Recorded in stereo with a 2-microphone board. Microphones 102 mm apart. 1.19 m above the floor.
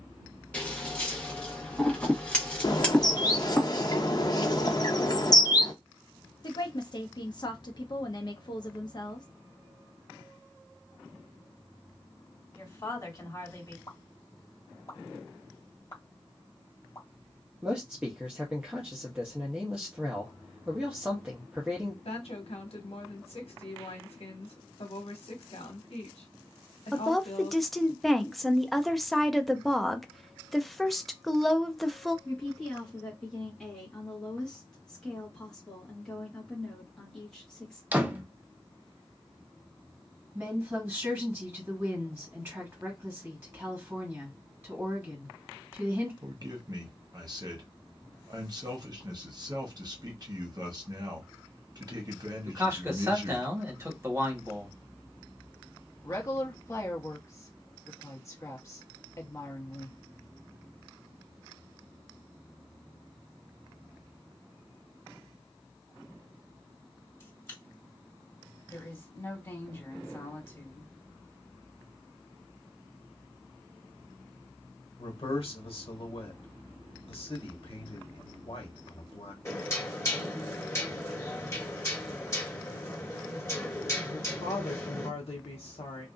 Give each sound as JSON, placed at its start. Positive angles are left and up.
{"t": 0.5, "sound": "scissors", "side_deg": 10, "distance_m": 1.1}
{"t": 2.6, "sound": "a bird", "side_deg": 40, "distance_m": 0.5}
{"t": 6.4, "sound": "a woman speaking", "side_deg": 45, "distance_m": 0.8}
{"t": 12.6, "sound": "a woman speaking", "side_deg": 35, "distance_m": 1.9}
{"t": 13.9, "sound": "a pop", "side_deg": 35, "distance_m": 1.2}
{"t": 17.6, "sound": "a man speaking", "side_deg": -15, "distance_m": 0.8}
{"t": 22.1, "sound": "a woman speaking", "side_deg": 80, "distance_m": 1.2}
{"t": 26.9, "sound": "a woman speaking", "side_deg": 0, "distance_m": 0.5}
{"t": 32.2, "sound": "a woman speaking", "side_deg": 5, "distance_m": 1.3}
{"t": 37.9, "sound": "a door slam", "side_deg": -15, "distance_m": 0.6}
{"t": 40.4, "sound": "a woman speaking", "side_deg": -20, "distance_m": 1.8}
{"t": 46.2, "sound": "a man speaking", "side_deg": -45, "distance_m": 1.0}
{"t": 52.5, "sound": "a man speaking", "side_deg": -25, "distance_m": 1.3}
{"t": 56.0, "sound": "a woman speaking", "side_deg": 30, "distance_m": 1.0}
{"t": 67.2, "sound": "a camera shutter", "side_deg": 30, "distance_m": 2.0}
{"t": 68.7, "sound": "a woman speaking", "side_deg": 25, "distance_m": 1.9}
{"t": 75.0, "sound": "a man speaking", "side_deg": 65, "distance_m": 1.1}
{"t": 79.5, "sound": "knocking", "side_deg": 30, "distance_m": 1.8}
{"t": 84.1, "sound": "a woman speaking", "side_deg": 80, "distance_m": 0.8}